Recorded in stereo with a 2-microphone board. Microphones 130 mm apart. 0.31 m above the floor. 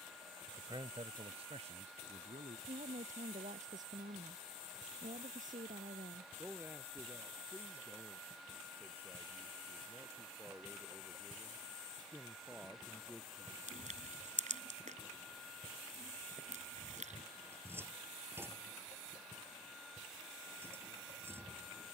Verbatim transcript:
The parenthetical expressions was really... We had no time to watch this phenomenon. We had to proceed on our way. Don't after that. Please don't, said Shaggy. It was not too far away to overhear them. Getting paused and good company.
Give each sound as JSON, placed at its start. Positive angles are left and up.
{"t": 0.6, "sound": "a man speaking", "side_deg": -35}
{"t": 2.7, "sound": "a woman speaking", "side_deg": -80}
{"t": 6.4, "sound": "a man speaking", "side_deg": -15}
{"t": 12.1, "sound": "a man speaking", "side_deg": -5}
{"t": 13.7, "sound": "crushing", "side_deg": -70}
{"t": 17.5, "sound": "a cupboard door", "side_deg": -15}